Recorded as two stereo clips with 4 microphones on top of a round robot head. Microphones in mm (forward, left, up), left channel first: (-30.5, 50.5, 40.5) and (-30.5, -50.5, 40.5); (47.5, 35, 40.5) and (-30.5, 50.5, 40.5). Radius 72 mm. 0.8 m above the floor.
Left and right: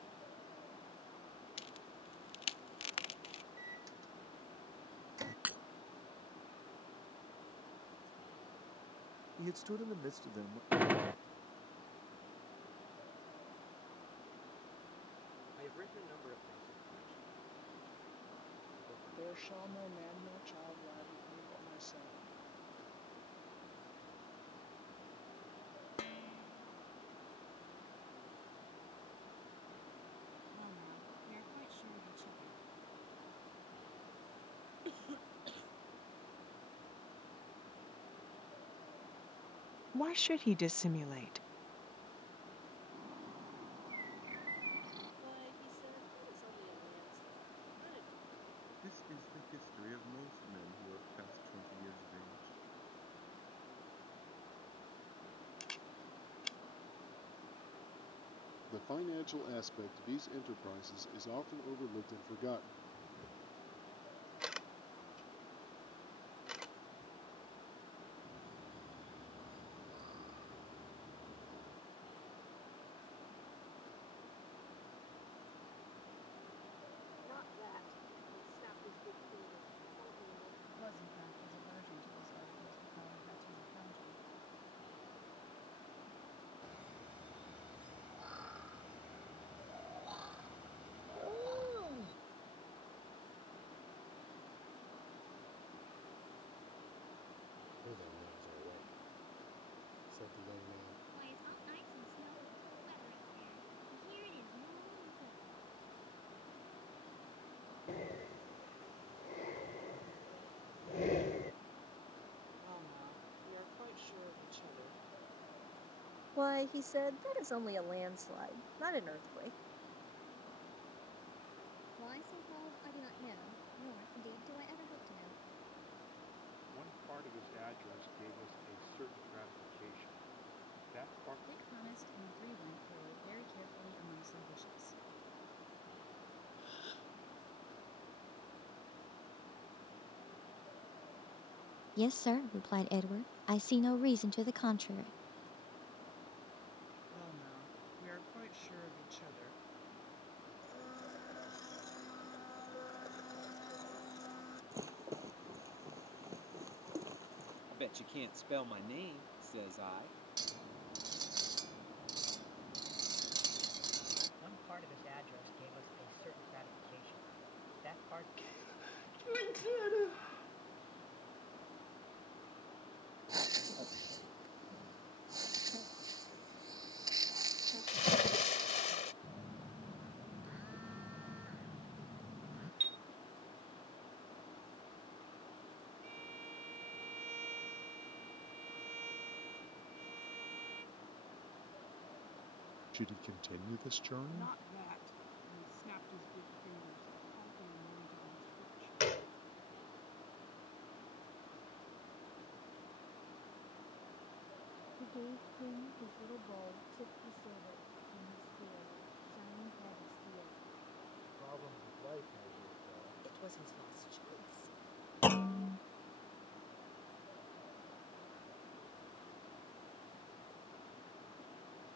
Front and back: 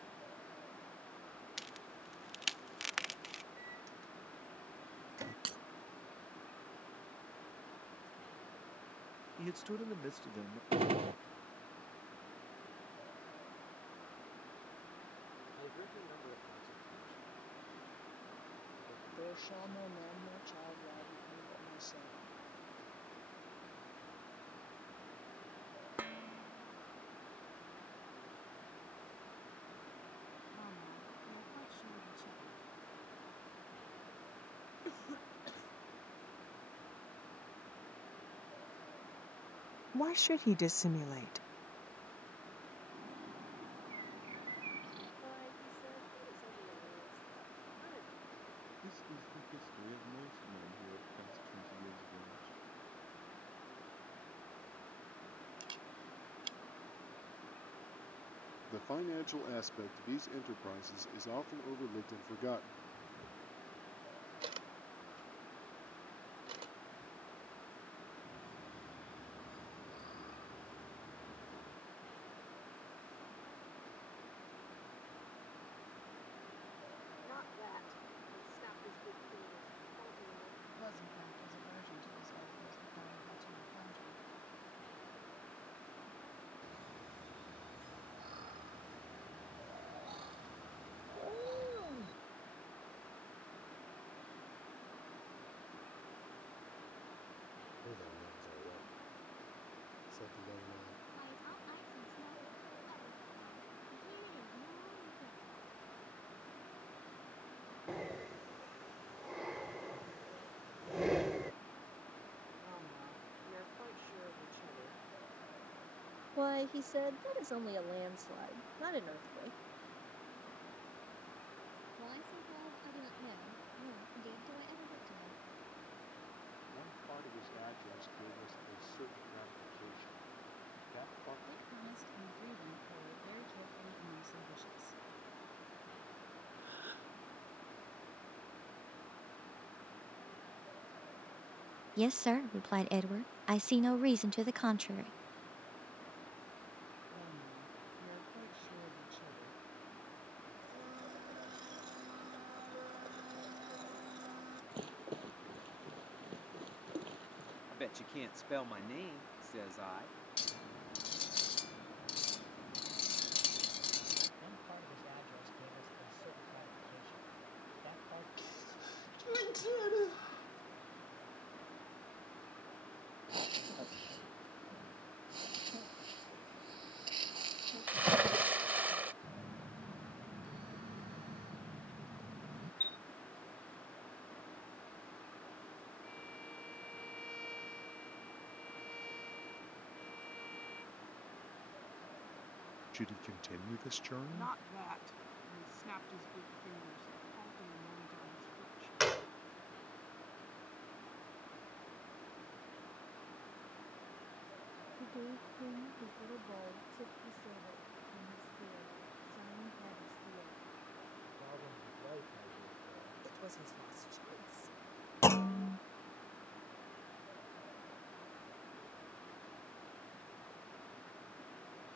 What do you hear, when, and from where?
1.6 s a crack: 80° left
3.6 s a microwave: 140° right
5.5 s breaking glass: 165° right
9.4 s a man speaking: 110° right
10.7 s a gunshot: 165° right
15.6 s a man speaking: 10° right
19.1 s a woman speaking: 5° left
26.0 s dishes clattering: 100° left
30.5 s a woman speaking: 60° right
34.9 s a cough: 60° right
39.9 s a woman speaking: 10° left
42.9 s a bird: 145° right
45.2 s a woman speaking: 80° right
48.8 s a man speaking: 155° right
55.6 s a camera shutter: 175° left
58.7 s a man speaking: 40° left
62.9 s a camera shutter: 175° right
68.2 s laughter: 45° right
77.2 s a woman speaking: 30° left
80.7 s a woman speaking: 25° left
86.6 s laughter: 170° right
91.2 s a cat meowing: 145° right
97.8 s a man speaking: 50° right
101.1 s a woman speaking: 70° right
107.9 s breathing: 85° left
112.6 s a woman speaking: 120° right
116.4 s a woman speaking: 150° right
122.0 s a woman speaking: 145° left
126.7 s a man speaking: 15° right
131.5 s a woman speaking: 140° left
136.6 s a gasp: 105° left
142.0 s a woman speaking: 95° left
147.1 s a woman speaking: straight behind
150.6 s a blender: 145° left
154.7 s a rattle: 150° right
157.7 s a man speaking: 100° right
160.4 s a clink: 35° right
164.4 s a man speaking: 165° right
168.4 s a sneeze: 10° left
173.3 s breathing: 145° right
177.9 s a splash: 100° left
179.2 s a phone buzzing: 165° right
182.8 s a chime: 85° right
186.0 s a violin: 95° right
192.9 s a man speaking: 100° right
194.3 s a woman speaking: 75° left
199.0 s a gunshot: 80° left
205.0 s a woman speaking: 130° left
211.2 s a man speaking: 175° right
213.2 s a woman speaking: 130° left
215.2 s a clunk: 25° left